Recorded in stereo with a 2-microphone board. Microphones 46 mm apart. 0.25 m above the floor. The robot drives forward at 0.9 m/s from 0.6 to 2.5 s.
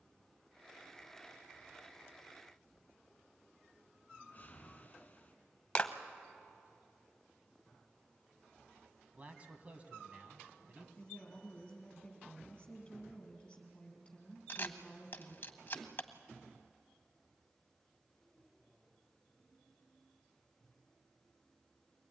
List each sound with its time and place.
4.1 s a whoosh: 35° left (ahead or behind), 2.5 m
5.8 s a clap: 25° left (ahead or behind), 1.0 m
9.1 s a man speaking: 30° right (ahead or behind), 2.5 m
11.0 s a woman speaking: 20° left (ahead or behind), 4.5 m
14.5 s a camera shutter: 45° left (ahead or behind), 1.0 m